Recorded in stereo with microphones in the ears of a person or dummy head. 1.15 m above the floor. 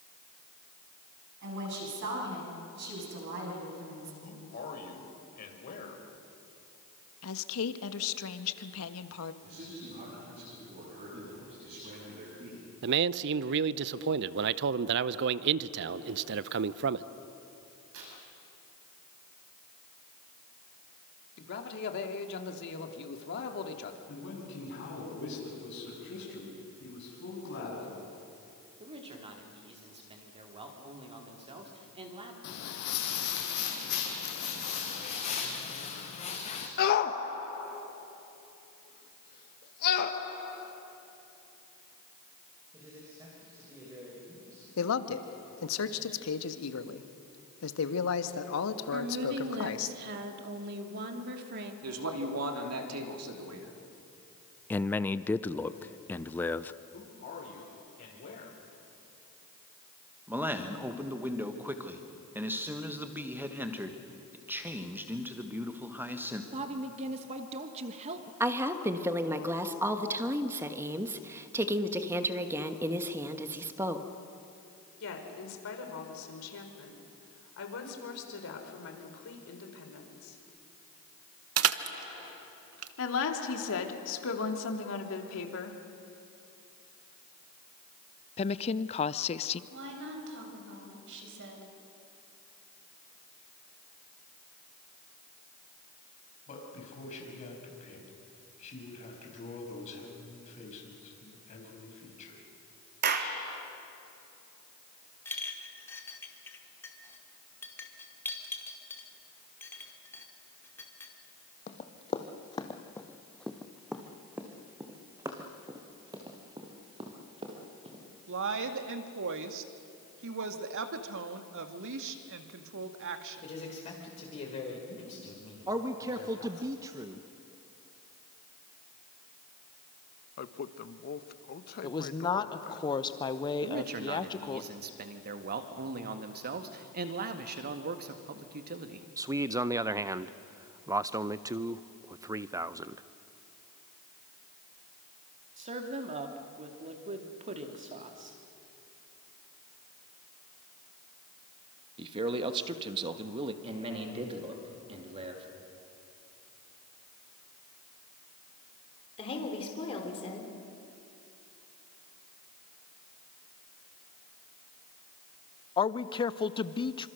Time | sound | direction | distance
1.4 | a woman speaking | 60° right (ahead or behind) | 8 m
4.2 | a man speaking | 50° left (ahead or behind) | 5 m
7.2 | a woman speaking | 75° left (ahead or behind) | 1.4 m
9.4 | a man speaking | 45° right (ahead or behind) | 9.5 m
12.8 | a man speaking | 55° right (ahead or behind) | 0.5 m
17.9 | tearing paper | 70° right (ahead or behind) | 7 m
21.4 | a man speaking | 60° left (ahead or behind) | 2 m
24.1 | a man speaking | 65° left (ahead or behind) | 9 m
28.8 | a man speaking | 30° right (ahead or behind) | 2.5 m
32.4 | footsteps | 55° left (ahead or behind) | 2.5 m
36.8 | a shout | 55° left (ahead or behind) | 1.1 m
42.7 | a man speaking | 15° right (ahead or behind) | 5.5 m
44.8 | a man speaking | 75° left (ahead or behind) | 1.4 m
48.9 | a woman speaking | 55° right (ahead or behind) | 2.5 m
51.8 | a man speaking | 80° right | 3.5 m
54.7 | a man speaking | 10° left (ahead or behind) | 0.7 m
56.9 | a man speaking | 55° left (ahead or behind) | 4 m
60.3 | a man speaking | 10° right (ahead or behind) | 1.4 m
66.5 | a woman speaking | 35° right (ahead or behind) | 1.2 m
68.4 | a woman speaking | 10° right (ahead or behind) | 1.2 m
75.0 | a woman speaking | 80° left | 4 m
81.6 | crushing | 70° right (ahead or behind) | 0.9 m
83.0 | a woman speaking | 75° left (ahead or behind) | 2.5 m
88.4 | a woman speaking | 35° left (ahead or behind) | 0.7 m
89.7 | a woman speaking | 65° right (ahead or behind) | 5.5 m
96.5 | a man speaking | 40° left (ahead or behind) | 6.5 m
103.0 | a clap | 50° right (ahead or behind) | 1.8 m
105.2 | a clink | 15° left (ahead or behind) | 2 m
111.7 | running footsteps | 40° left (ahead or behind) | 1.8 m
118.3 | a woman speaking | 65° right (ahead or behind) | 1.7 m
123.4 | a man speaking | 35° left (ahead or behind) | 3.5 m
125.7 | a man speaking | 15° right (ahead or behind) | 0.9 m
130.4 | a man speaking | 50° left (ahead or behind) | 1.1 m
131.8 | a woman speaking | 20° left (ahead or behind) | 0.9 m
133.6 | a man speaking | 45° right (ahead or behind) | 1.7 m
139.2 | a man speaking | 15° right (ahead or behind) | 0.5 m
145.6 | a woman speaking | 35° right (ahead or behind) | 1.9 m
152.0 | a man speaking | 25° right (ahead or behind) | 1.1 m
153.6 | a man speaking | 30° right (ahead or behind) | 2.5 m
159.2 | a woman speaking | 30° left (ahead or behind) | 3.5 m
165.8 | a man speaking | 25° left (ahead or behind) | 0.6 m